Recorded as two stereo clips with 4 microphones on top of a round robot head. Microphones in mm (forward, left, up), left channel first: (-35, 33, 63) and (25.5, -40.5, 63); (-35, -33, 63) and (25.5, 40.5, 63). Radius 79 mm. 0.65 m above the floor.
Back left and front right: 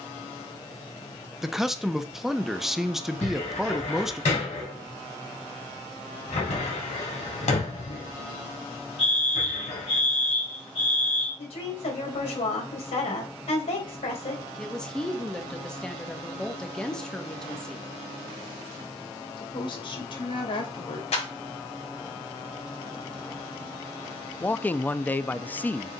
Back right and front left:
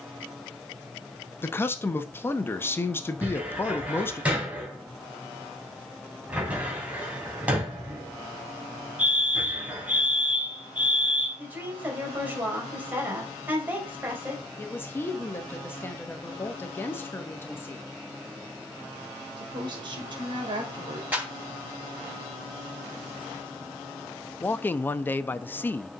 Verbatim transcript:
The custom of plunder seems to be a part of most of them. The dreams of your bourgeois who set up, as they express it. It was he who lifted the standard of revolt against her regency. Suppose it should turn out afterward. Walking one day by the sea,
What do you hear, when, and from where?
1.4 s a man speaking: 135° right, 0.8 m
3.2 s a cupboard door: 125° left, 2.5 m
9.0 s a fire alarm: 125° left, 5.5 m
11.4 s a woman speaking: 120° left, 3 m
14.6 s a woman speaking: 155° right, 1.0 m
19.4 s a woman speaking: 90° left, 2.5 m
21.1 s a clap: 125° left, 4.5 m
24.4 s a man speaking: 175° right, 0.5 m